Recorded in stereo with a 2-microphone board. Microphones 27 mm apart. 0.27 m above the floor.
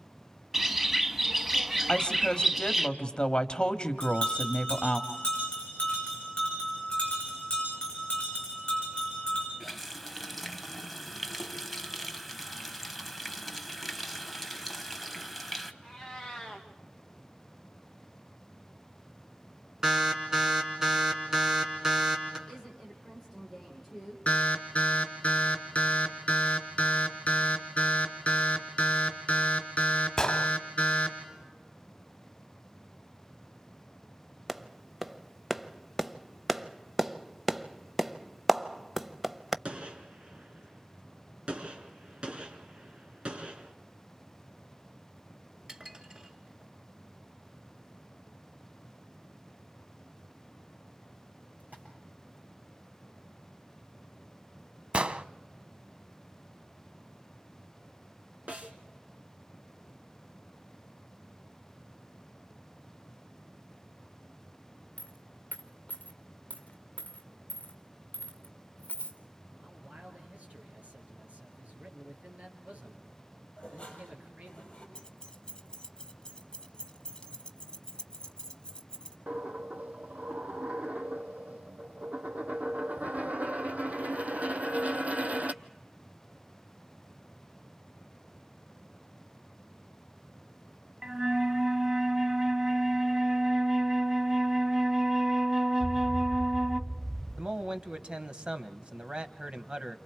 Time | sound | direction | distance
0.5 | a bird | 10° right (ahead or behind) | 0.9 m
1.9 | a woman speaking | 35° left (ahead or behind) | 1.2 m
4.0 | a bell | 30° left (ahead or behind) | 10 m
9.6 | a running tap | centre (ahead or behind) | 1.0 m
15.8 | a cat meowing | 5° left (ahead or behind) | 4.5 m
19.8 | an alarm | 25° right (ahead or behind) | 4 m
22.5 | a woman speaking | 5° right (ahead or behind) | 9 m
24.3 | an alarm | 50° left (ahead or behind) | 3 m
30.2 | an explosion | 25° left (ahead or behind) | 1.1 m
34.5 | a clap | 5° right (ahead or behind) | 0.7 m
39.6 | a gunshot | 45° right (ahead or behind) | 2.0 m
45.7 | dishes clattering | 35° right (ahead or behind) | 2.5 m
51.6 | a splash | 75° right (ahead or behind) | 6.5 m
54.9 | an explosion | 45° right (ahead or behind) | 0.6 m
58.5 | a snare drum | 65° right (ahead or behind) | 2 m
65.0 | a dropped coin | 60° left (ahead or behind) | 1.7 m
69.6 | a man speaking | 60° right (ahead or behind) | 4 m
73.6 | dishes clattering | 35° left (ahead or behind) | 6 m
75.0 | keys jangling | 30° left (ahead or behind) | 1.2 m
79.3 | a dropped coin | 75° right (ahead or behind) | 0.7 m
91.0 | a flute | 20° right (ahead or behind) | 0.7 m
95.8 | an explosion | 15° left (ahead or behind) | 4.5 m
97.4 | a man speaking | 40° right (ahead or behind) | 1.2 m